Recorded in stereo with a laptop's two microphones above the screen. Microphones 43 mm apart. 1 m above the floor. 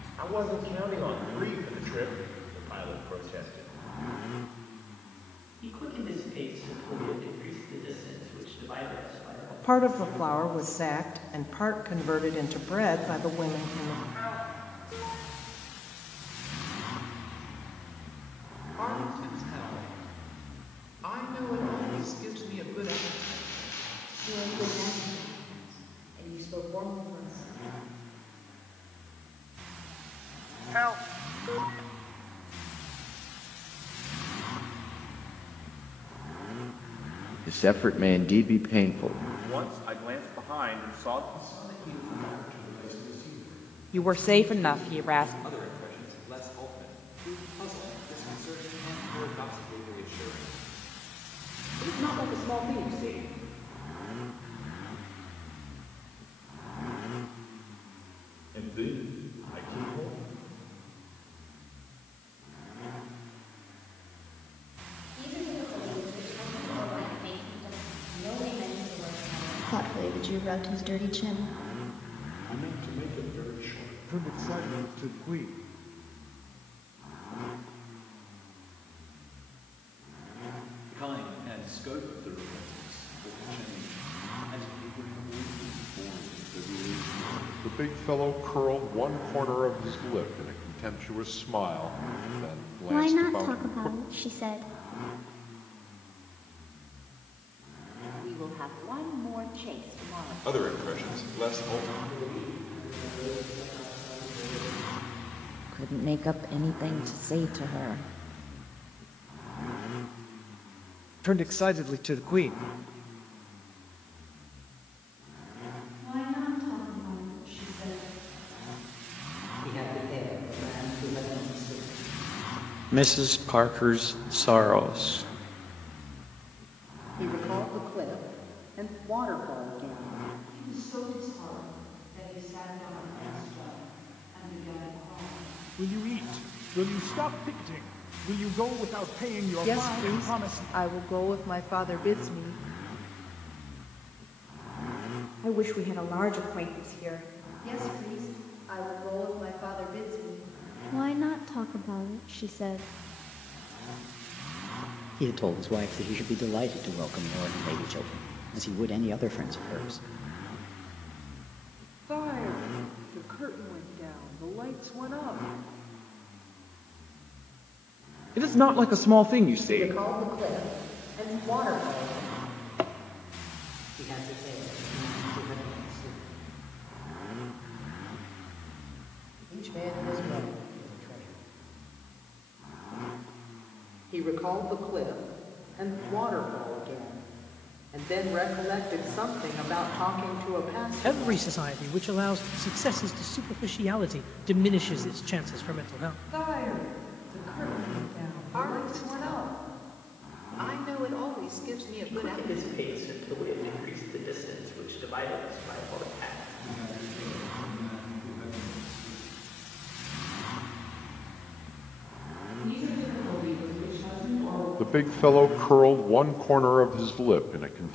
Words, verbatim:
I wasn't counting on three for the trip, the pilot protested. He quickened his pace until he had decreased the distance which divided us by about... Part of the flour was sacked and part converted into bread by the women in the crowd. Hard to tell. I know it always gives me a good appetite. You had good appetite, and you spoke warmly of us. Help! This effort may indeed be painful. Once I glanced behind and saw that he was about to replace the receiver. You were safe enough, he rasped. Other impressions, less ultimate, proved puzzling, disconcerting, and paradoxically reassuring. It is not like a small thing, you see. And then I came home. Thoughtfully, the Jew rubbed his dirty chin. I meant to make it very short. From excitement to queen. The kind and scope of the repentance will change, as Abraham Lincoln formed in February twelfth. The big fellow curled one corner of his lip in a contemptuous smile, then glanced about. Why not talk about it, she said. We will have one more chase tomorrow. Other impressions, less ultimate. Couldn't make up anything to say to her. Turned excitedly to the Queen. Why not talk about it, she said. He had the air of a man who had known strength. Missus Parker's sorrows. He recalled the cliff and waterfall again. He was so disheartened that he sat down and stopped and began to cry. Will you eat? Will you stop picketing? Will you go without paying your yes, fine and promise? I will go if my father bids me. I wish we had a large acquaintance here. Yes, priest. I will go if my father bids me. Why not talk about it, she said. He had told his wife that he should be delighted to welcome Lord and Lady Chiltern, as he would any other friends of hers. Fire! The curtain went down, the lights went up. It is not like a small thing, you see. He recalled the cliff and waterfall. He had the air of a man who had known sleep. Each man in his way was a treasure. He recalled the cliff and waterfall again, and then recollected something about talking to a pastor. Every society which allows successes to superficiality diminishes its chances for mental health. Fire! The curtain went down. Arts went up. I know it always gives me a good appetite. His pace until we had increased the distance which divided us by about half. He had the air of a man who had known sleep. These are difficulties with which husband or... The big fellow curled one corner of his lip in a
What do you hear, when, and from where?
0.2 s a man speaking: 70° right (ahead or behind), 4 m
5.6 s a man speaking: 15° right (ahead or behind), 9 m
9.6 s a woman speaking: 45° left (ahead or behind), 1.1 m
14.1 s a man speaking: 30° left (ahead or behind), 4 m
18.8 s a woman speaking: 10° left (ahead or behind), 3.5 m
22.8 s footsteps: 80° left, 7.5 m; by 25.3 s 85° left, 9.5 m
24.3 s a woman speaking: 65° right (ahead or behind), 4.5 m
30.7 s a man speaking: 50° right (ahead or behind), 1.1 m
37.5 s a man speaking: 45° left (ahead or behind), 0.6 m
39.5 s a man speaking: 70° right (ahead or behind), 1.7 m
41.3 s a man speaking: 55° left (ahead or behind), 5.5 m
43.9 s a woman speaking: 30° left (ahead or behind), 0.6 m
45.4 s a man speaking: 60° left (ahead or behind), 3.5 m
51.8 s a woman speaking: 10° right (ahead or behind), 3 m
58.5 s a man speaking: 80° left, 4 m
65.2 s a woman speaking: 30° right (ahead or behind), 6 m
69.7 s a woman speaking: 15° left (ahead or behind), 1.6 m
72.5 s a man speaking: 75° left (ahead or behind), 3.5 m
74.1 s a man speaking: 65° right (ahead or behind), 0.8 m
80.9 s a man speaking: 30° right (ahead or behind), 2.5 m
84.8 s a man speaking: 40° left (ahead or behind), 2.5 m
87.6 s a man speaking: 10° left (ahead or behind), 0.9 m
92.9 s a woman speaking: 45° right (ahead or behind), 1.4 m
98.2 s a woman speaking: 40° right (ahead or behind), 2 m
100.5 s a man speaking: 20° left (ahead or behind), 3.5 m
102.0 s a man speaking: 50° left (ahead or behind), 8 m
105.7 s a woman speaking: 40° right (ahead or behind), 0.5 m
111.2 s a man speaking: 15° left (ahead or behind), 0.5 m
116.0 s a woman speaking: 20° right (ahead or behind), 8 m
119.6 s a man speaking: 10° left (ahead or behind), 4.5 m
122.9 s a man speaking: 15° right (ahead or behind), 0.5 m
127.2 s a woman speaking: 55° right (ahead or behind), 1.7 m
130.5 s a woman speaking: 20° left (ahead or behind), 9.5 m
135.8 s a woman speaking: 30° right (ahead or behind), 0.9 m
139.6 s a woman speaking: 60° left (ahead or behind), 0.6 m
145.4 s a woman speaking: 50° left (ahead or behind), 1.1 m
147.6 s a woman speaking: 20° left (ahead or behind), 2.5 m
150.9 s a woman speaking: 10° left (ahead or behind), 0.8 m
155.2 s a man speaking: 10° right (ahead or behind), 1.0 m
162.1 s a woman speaking: 50° right (ahead or behind), 2 m
168.4 s a woman speaking: 55° right (ahead or behind), 0.6 m
169.7 s a woman speaking: 45° right (ahead or behind), 4 m
172.3 s a drawer: 60° right (ahead or behind), 0.6 m
174.0 s a man speaking: 10° left (ahead or behind), 3.5 m
179.5 s a man speaking: 5° right (ahead or behind), 5 m
184.1 s a woman speaking: 50° right (ahead or behind), 3.5 m
191.0 s a man speaking: centre (ahead or behind), 0.7 m
196.3 s a woman speaking: 5° left (ahead or behind), 5.5 m
198.5 s a woman speaking: 30° right (ahead or behind), 3.5 m
202.1 s a man speaking: 80° left, 4.5 m
206.6 s a man speaking: 10° left (ahead or behind), 8 m
212.6 s a woman speaking: 85° right, 6.5 m
214.8 s a man speaking: 25° left (ahead or behind), 0.8 m